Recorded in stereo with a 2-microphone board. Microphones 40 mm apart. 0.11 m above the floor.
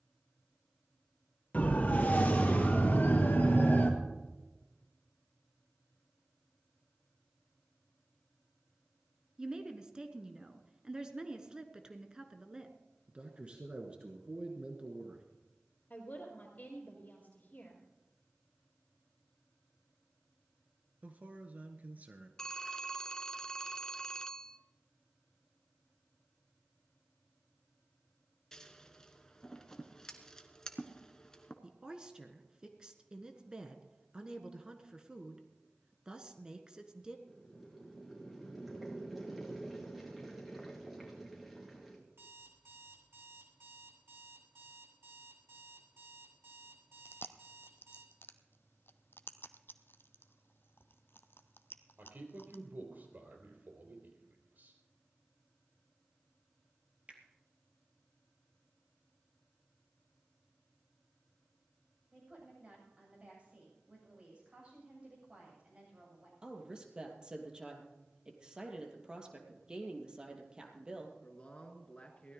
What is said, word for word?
You may be mistaken, you know, and there's many a slip between the cup and the lip. Doctor said I was to avoid mental worry. I wouldn't want anybody else to hear. So far as I'm concerned, The oyster, fixed in its bed, unable to hunt for food, thus makes its din. I keep a few books by me for the evenings. They put McNutt on the back seat with Louise, cautioned him to be quiet, and then drove away. "I'll risk that," said the child, excited at the prospect of gaining the side of Cap'n Bill. Her long black hair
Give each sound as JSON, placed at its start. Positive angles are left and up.
{"t": 1.5, "sound": "a siren", "side_deg": 40, "distance_m": 2.5}
{"t": 9.4, "sound": "a woman speaking", "side_deg": -20, "distance_m": 1.1}
{"t": 13.1, "sound": "a man speaking", "side_deg": -30, "distance_m": 1.4}
{"t": 15.9, "sound": "a woman speaking", "side_deg": 35, "distance_m": 3.0}
{"t": 21.0, "sound": "a man speaking", "side_deg": -40, "distance_m": 1.4}
{"t": 22.4, "sound": "a phone ringing", "side_deg": 15, "distance_m": 0.6}
{"t": 28.5, "sound": "scissors", "side_deg": 15, "distance_m": 1.1}
{"t": 31.6, "sound": "a woman speaking", "side_deg": -20, "distance_m": 1.2}
{"t": 37.3, "sound": "boiling", "side_deg": 0, "distance_m": 4.5}
{"t": 42.1, "sound": "an alarm clock", "side_deg": -75, "distance_m": 2.5}
{"t": 47.0, "sound": "chewing", "side_deg": 65, "distance_m": 0.7}
{"t": 52.0, "sound": "a man speaking", "side_deg": -50, "distance_m": 3.5}
{"t": 57.1, "sound": "a finger snap", "side_deg": -30, "distance_m": 2.0}
{"t": 62.1, "sound": "a woman speaking", "side_deg": -30, "distance_m": 8.5}
{"t": 66.4, "sound": "a woman speaking", "side_deg": -20, "distance_m": 2.5}
{"t": 71.2, "sound": "a man speaking", "side_deg": 35, "distance_m": 1.6}